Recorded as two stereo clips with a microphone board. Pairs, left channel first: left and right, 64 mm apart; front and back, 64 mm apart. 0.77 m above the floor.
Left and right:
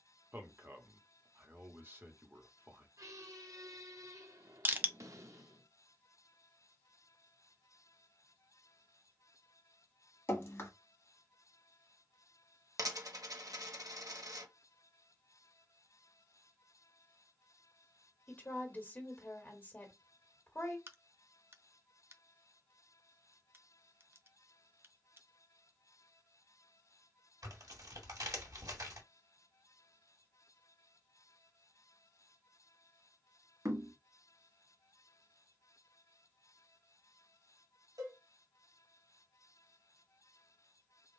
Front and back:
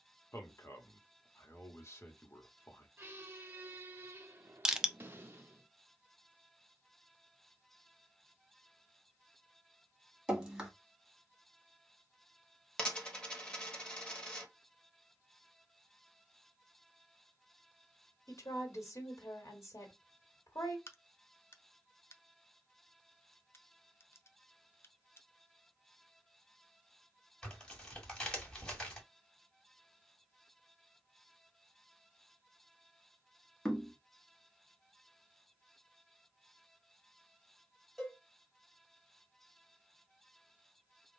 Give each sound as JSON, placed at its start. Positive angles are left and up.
{"t": 0.3, "sound": "a man speaking", "azimuth_deg": -35, "distance_m": 1.2}
{"t": 3.0, "sound": "a squeak", "azimuth_deg": -125, "distance_m": 0.7}
{"t": 4.7, "sound": "crushing", "azimuth_deg": -105, "distance_m": 0.6}
{"t": 10.3, "sound": "dripping", "azimuth_deg": 110, "distance_m": 1.4}
{"t": 12.8, "sound": "a dropped coin", "azimuth_deg": -75, "distance_m": 1.1}
{"t": 18.3, "sound": "a woman speaking", "azimuth_deg": 30, "distance_m": 1.7}
{"t": 20.9, "sound": "a crack", "azimuth_deg": -40, "distance_m": 0.5}
{"t": 27.4, "sound": "tearing paper", "azimuth_deg": -75, "distance_m": 2.0}
{"t": 33.6, "sound": "knocking", "azimuth_deg": -75, "distance_m": 1.2}
{"t": 38.0, "sound": "a cowbell", "azimuth_deg": -85, "distance_m": 2.0}